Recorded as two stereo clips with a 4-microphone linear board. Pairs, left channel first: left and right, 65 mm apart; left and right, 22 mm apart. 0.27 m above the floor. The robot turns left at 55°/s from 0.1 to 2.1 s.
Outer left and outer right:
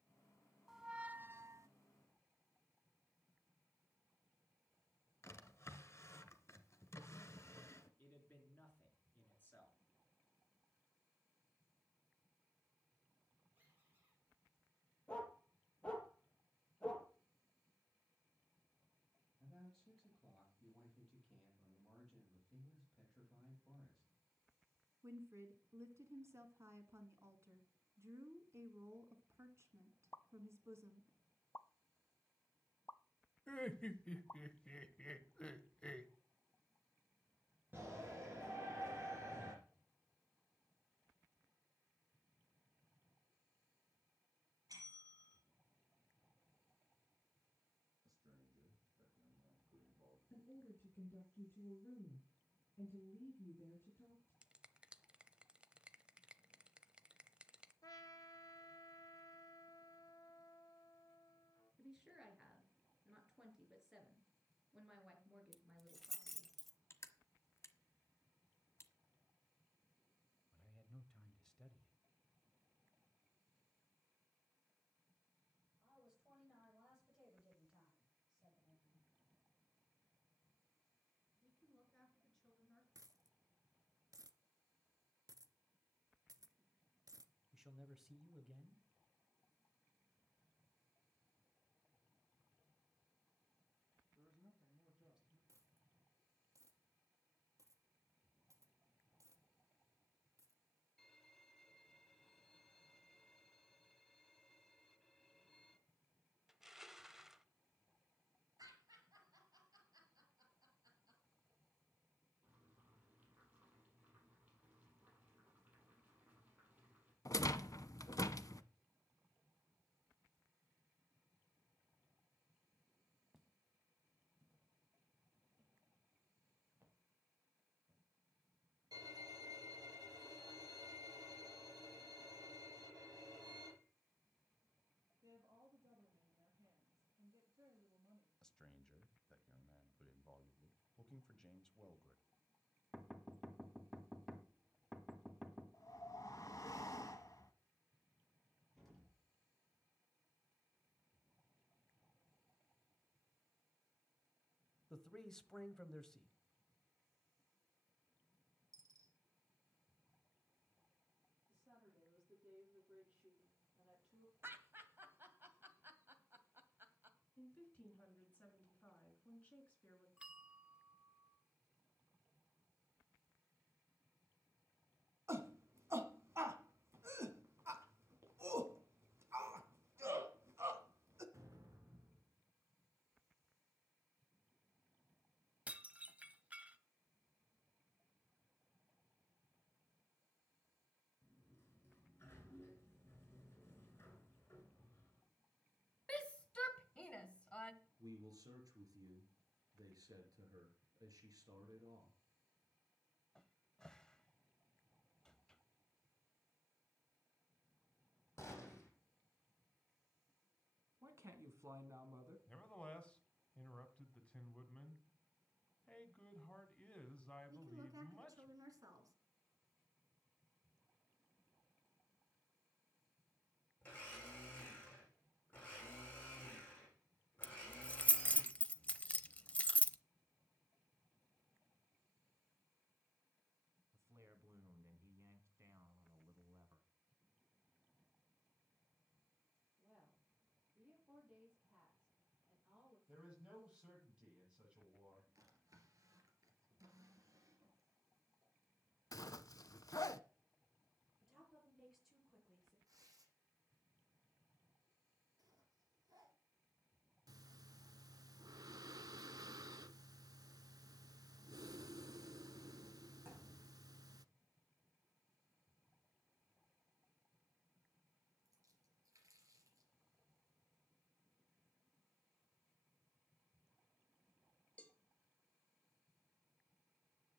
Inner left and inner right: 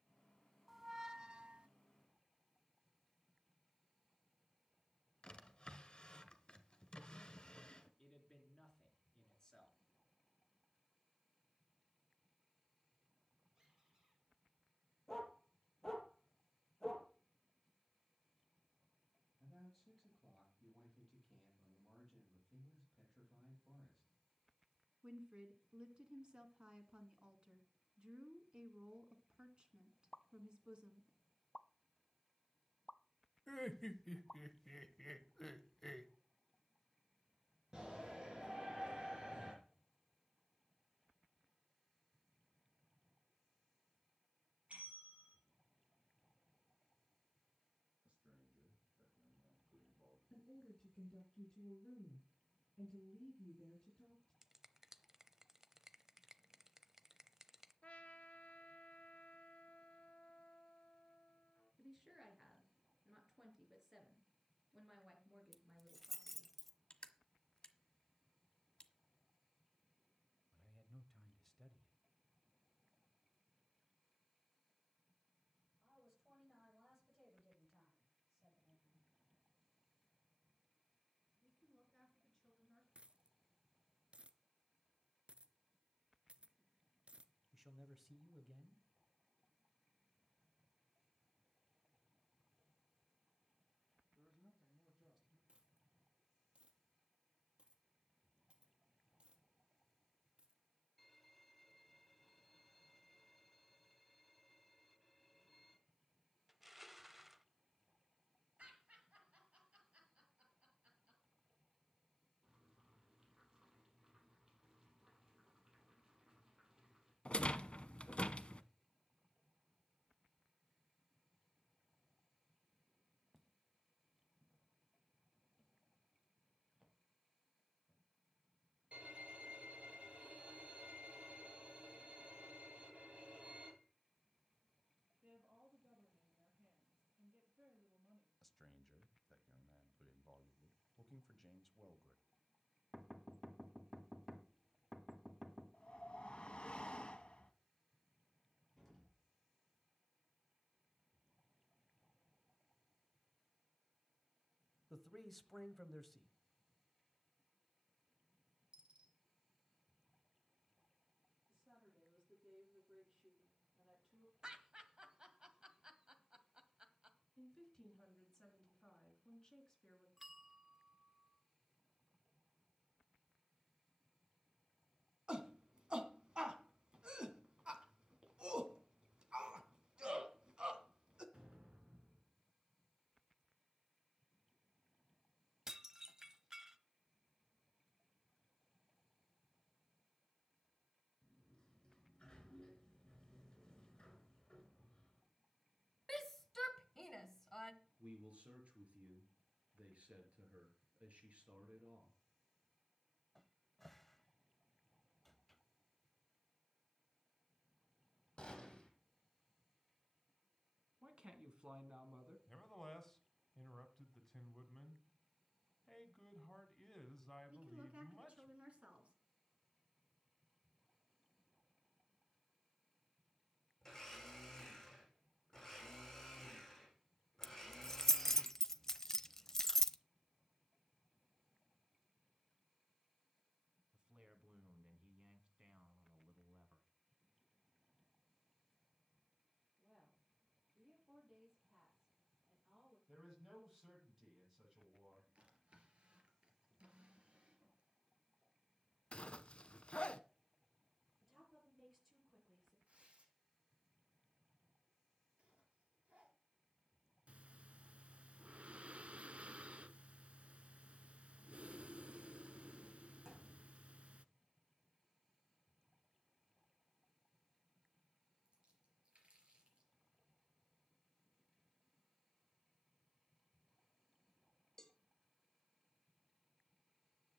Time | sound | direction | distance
0.7 | a squeak | 5° right | 0.5 m
5.2 | a drawer | 45° left (ahead or behind) | 1.4 m
8.0 | a man speaking | 30° left (ahead or behind) | 3.5 m
13.6 | a squeak | 30° right (ahead or behind) | 8 m
15.1 | a dog barking | 20° left (ahead or behind) | 3 m
19.4 | a man speaking | 10° left (ahead or behind) | 8 m
25.0 | a woman speaking | 45° right (ahead or behind) | 2.5 m
30.1 | a pop | 45° left (ahead or behind) | 0.5 m
33.5 | laughter | 15° left (ahead or behind) | 1.0 m
37.7 | a shout | 30° right (ahead or behind) | 4 m
44.7 | a bell | 70° right (ahead or behind) | 4.5 m
48.0 | a man speaking | 70° right (ahead or behind) | 4 m
50.3 | a woman speaking | 35° left (ahead or behind) | 5 m
54.4 | a finger snap | 15° right (ahead or behind) | 0.7 m
57.8 | a trumpet | 70° left (ahead or behind) | 1.0 m
61.8 | a woman speaking | 10° right (ahead or behind) | 4 m
65.5 | keys jangling | centre (ahead or behind) | 0.9 m
66.9 | crushing | 40° left (ahead or behind) | 1.3 m
70.5 | a man speaking | 10° left (ahead or behind) | 0.9 m
75.8 | a woman speaking | 10° right (ahead or behind) | 9 m
81.4 | a woman speaking | 10° left (ahead or behind) | 3 m
83.0 | a dropped coin | 65° right (ahead or behind) | 0.7 m
87.5 | a man speaking | 5° right (ahead or behind) | 1.7 m
94.2 | a man speaking | 10° right (ahead or behind) | 8 m
95.5 | a dropped coin | 60° right (ahead or behind) | 2.5 m
101.0 | a violin | 5° left (ahead or behind) | 2.5 m
106.5 | crushing | 5° right (ahead or behind) | 0.7 m
108.6 | laughter | 75° right (ahead or behind) | 7 m
112.4 | boiling | 25° right (ahead or behind) | 4.5 m
117.2 | a rattle | 65° left (ahead or behind) | 0.7 m
123.3 | footsteps | 5° right (ahead or behind) | 1.2 m
128.9 | a violin | 80° right | 6.5 m
135.2 | a woman speaking | 55° right (ahead or behind) | 6 m
138.4 | a man speaking | 10° left (ahead or behind) | 1.1 m
142.9 | knocking | 5° right (ahead or behind) | 1.8 m
145.7 | a whoosh | 60° left (ahead or behind) | 1.1 m
148.8 | an explosion | 5° left (ahead or behind) | 6.5 m
154.9 | a man speaking | 10° left (ahead or behind) | 1.1 m
158.7 | a dropped coin | 55° right (ahead or behind) | 2 m
161.5 | a woman speaking | 20° right (ahead or behind) | 8.5 m
164.4 | laughter | 35° right (ahead or behind) | 1.9 m
167.4 | a woman speaking | 25° left (ahead or behind) | 3.5 m
170.2 | a bell | 15° right (ahead or behind) | 0.7 m
175.3 | a shout | 40° right (ahead or behind) | 2 m
181.3 | an explosion | 45° right (ahead or behind) | 4 m
185.7 | dishes clattering | 20° right (ahead or behind) | 0.8 m
191.2 | a sliding door | 35° left (ahead or behind) | 4 m
196.1 | a shout | 20° left (ahead or behind) | 1.4 m
198.0 | a man speaking | 70° right (ahead or behind) | 4 m
203.3 | a cupboard door | 10° left (ahead or behind) | 0.6 m
208.4 | a gunshot | 45° left (ahead or behind) | 3.5 m
211.0 | a man speaking | 45° right (ahead or behind) | 2.5 m
212.5 | a man speaking | 15° left (ahead or behind) | 2 m
217.5 | a woman speaking | 65° right (ahead or behind) | 3.5 m
223.8 | a blender | 25° left (ahead or behind) | 7 m
227.4 | keys jangling | 20° left (ahead or behind) | 0.7 m
233.9 | a man speaking | 45° right (ahead or behind) | 1.9 m
239.8 | a woman speaking | 20° right (ahead or behind) | 6.5 m
243.1 | a man speaking | 15° right (ahead or behind) | 10 m
245.3 | a drawer | 60° right (ahead or behind) | 2.5 m
249.1 | a zipper | 65° left (ahead or behind) | 0.7 m
251.2 | a woman speaking | 5° right (ahead or behind) | 6 m
252.9 | tearing paper | 70° right (ahead or behind) | 3 m
255.4 | a zipper | 80° right | 5 m
257.3 | breathing | 80° right | 0.5 m
263.2 | a thud | 25° right (ahead or behind) | 7 m
268.4 | a splash | 60° right (ahead or behind) | 4 m
274.8 | a cowbell | 20° left (ahead or behind) | 0.7 m